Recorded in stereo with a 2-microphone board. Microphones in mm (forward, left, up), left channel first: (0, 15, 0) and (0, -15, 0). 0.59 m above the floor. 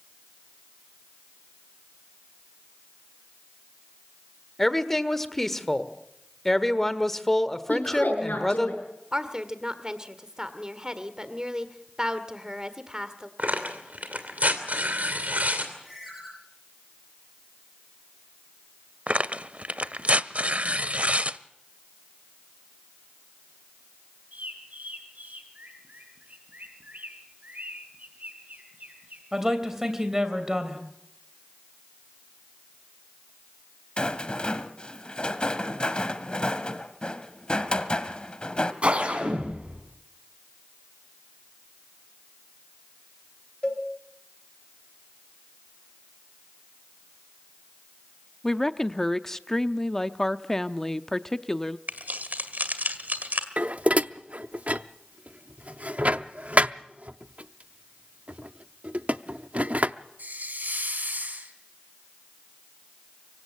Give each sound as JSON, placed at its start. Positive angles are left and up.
{"t": 4.6, "sound": "a woman speaking", "side_deg": 10, "distance_m": 1.4}
{"t": 7.7, "sound": "a woman speaking", "side_deg": 80, "distance_m": 6.5}
{"t": 9.1, "sound": "a woman speaking", "side_deg": -25, "distance_m": 1.7}
{"t": 13.4, "sound": "tearing paper", "side_deg": -55, "distance_m": 2.5}
{"t": 15.8, "sound": "a ringtone", "side_deg": -5, "distance_m": 10.0}
{"t": 19.1, "sound": "tearing paper", "side_deg": -50, "distance_m": 0.5}
{"t": 24.3, "sound": "a bird", "side_deg": -60, "distance_m": 5.5}
{"t": 29.3, "sound": "a woman speaking", "side_deg": -15, "distance_m": 3.0}
{"t": 34.0, "sound": "a rattle", "side_deg": 30, "distance_m": 1.1}
{"t": 38.8, "sound": "a whoosh", "side_deg": -40, "distance_m": 4.0}
{"t": 43.6, "sound": "a cowbell", "side_deg": 30, "distance_m": 3.0}
{"t": 48.4, "sound": "a woman speaking", "side_deg": 15, "distance_m": 0.6}
{"t": 51.9, "sound": "keys jangling", "side_deg": -70, "distance_m": 1.7}
{"t": 53.6, "sound": "dishes clattering", "side_deg": -50, "distance_m": 0.6}
{"t": 60.2, "sound": "a hiss", "side_deg": -70, "distance_m": 2.5}